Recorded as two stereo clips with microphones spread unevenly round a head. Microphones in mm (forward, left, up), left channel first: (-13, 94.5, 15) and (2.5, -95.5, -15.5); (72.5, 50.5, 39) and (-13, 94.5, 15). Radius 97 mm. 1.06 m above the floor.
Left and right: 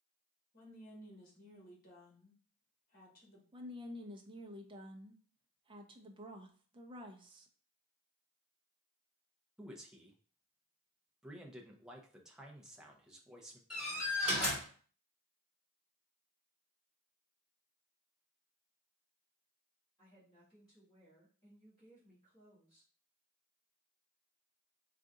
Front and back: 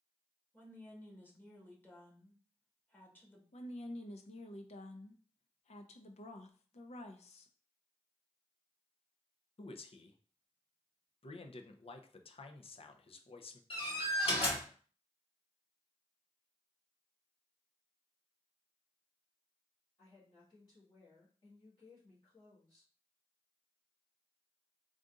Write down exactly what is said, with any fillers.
When the onion is nearly done, add to the when the onion is nearly done, add to the broth the rice. Who is he? Brian didn't like the tiny sound his voice I had nothing to wear, and you gave me clothes.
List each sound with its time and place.
0.5 s a woman speaking: 45° left, 1.6 m
3.5 s a woman speaking: 20° right, 0.7 m
9.6 s a man speaking: straight ahead, 0.7 m
13.7 s a door slam: 5° left, 2.5 m
20.0 s a woman speaking: 20° left, 1.8 m